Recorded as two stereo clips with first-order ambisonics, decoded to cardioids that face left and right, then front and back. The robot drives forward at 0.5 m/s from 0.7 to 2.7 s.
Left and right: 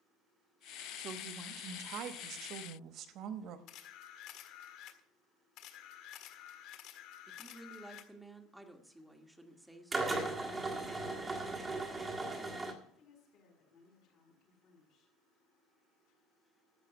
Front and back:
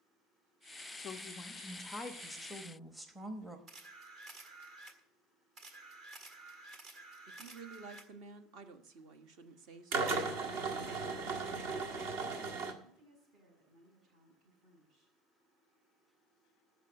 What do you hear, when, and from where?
1.0 s a woman speaking: 45° right, 1.2 m; by 3.6 s 100° right, 1.0 m
3.7 s a camera shutter: 125° left, 1.6 m
7.3 s a woman speaking: 175° right, 1.3 m
9.9 s a drill: 165° right, 1.8 m
12.8 s a woman speaking: 135° left, 6 m